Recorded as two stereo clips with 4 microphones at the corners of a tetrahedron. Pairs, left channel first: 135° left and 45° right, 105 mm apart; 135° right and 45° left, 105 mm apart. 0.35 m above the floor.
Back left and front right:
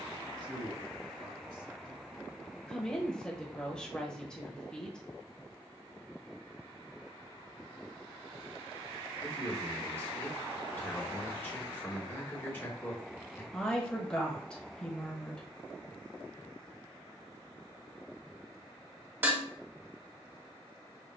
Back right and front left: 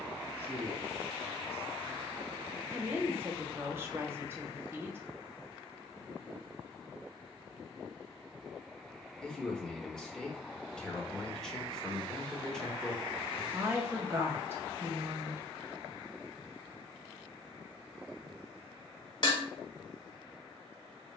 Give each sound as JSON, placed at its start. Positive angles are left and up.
{"t": 0.4, "sound": "a man speaking", "azimuth_deg": -70, "distance_m": 1.5}
{"t": 2.7, "sound": "a woman speaking", "azimuth_deg": 70, "distance_m": 0.9}
{"t": 9.2, "sound": "a man speaking", "azimuth_deg": 155, "distance_m": 1.0}
{"t": 13.5, "sound": "a woman speaking", "azimuth_deg": 65, "distance_m": 1.0}
{"t": 19.2, "sound": "dishes clattering", "azimuth_deg": -110, "distance_m": 1.1}